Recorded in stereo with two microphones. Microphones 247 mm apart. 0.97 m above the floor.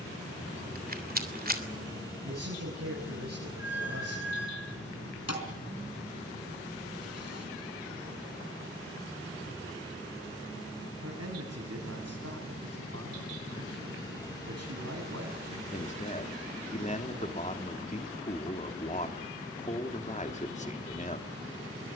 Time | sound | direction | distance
0.8 | a rattle | 35° right (ahead or behind) | 2.5 m
2.2 | a man speaking | 75° right (ahead or behind) | 6 m
3.6 | a squeak | 80° right | 6 m
5.3 | a thud | 85° left | 4.5 m
11.0 | a man speaking | 80° right | 8.5 m
15.7 | a man speaking | 30° left (ahead or behind) | 3 m